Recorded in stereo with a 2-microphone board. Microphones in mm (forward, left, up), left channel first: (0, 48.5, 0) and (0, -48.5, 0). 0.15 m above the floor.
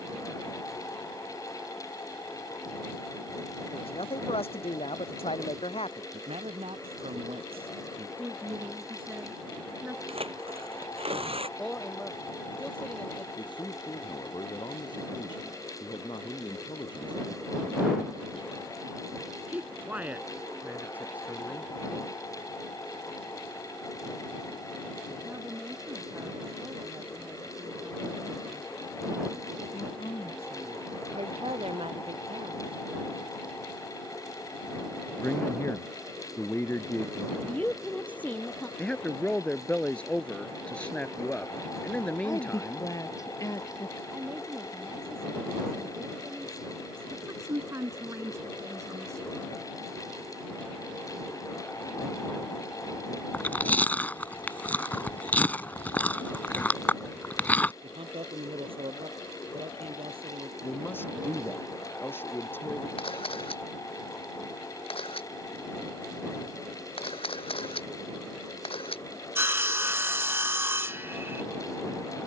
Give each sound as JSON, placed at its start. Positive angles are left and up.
{"t": 3.7, "sound": "a man speaking", "side_deg": 80}
{"t": 6.1, "sound": "a man speaking", "side_deg": -80}
{"t": 8.2, "sound": "a woman speaking", "side_deg": -20}
{"t": 10.1, "sound": "tearing paper", "side_deg": -75}
{"t": 11.6, "sound": "a man speaking", "side_deg": 10}
{"t": 13.4, "sound": "a man speaking", "side_deg": 50}
{"t": 19.5, "sound": "a man speaking", "side_deg": -15}
{"t": 25.2, "sound": "a woman speaking", "side_deg": -30}
{"t": 29.7, "sound": "a woman speaking", "side_deg": 80}
{"t": 31.1, "sound": "a woman speaking", "side_deg": -75}
{"t": 35.2, "sound": "a man speaking", "side_deg": 25}
{"t": 37.4, "sound": "a woman speaking", "side_deg": 15}
{"t": 38.8, "sound": "a man speaking", "side_deg": 10}
{"t": 42.2, "sound": "a woman speaking", "side_deg": 35}
{"t": 44.1, "sound": "a woman speaking", "side_deg": -25}
{"t": 47.1, "sound": "a woman speaking", "side_deg": -30}
{"t": 53.3, "sound": "chewing", "side_deg": 15}
{"t": 57.8, "sound": "a man speaking", "side_deg": -70}
{"t": 60.6, "sound": "a man speaking", "side_deg": 20}
{"t": 63.0, "sound": "a camera shutter", "side_deg": 75}
{"t": 69.3, "sound": "sawing", "side_deg": -25}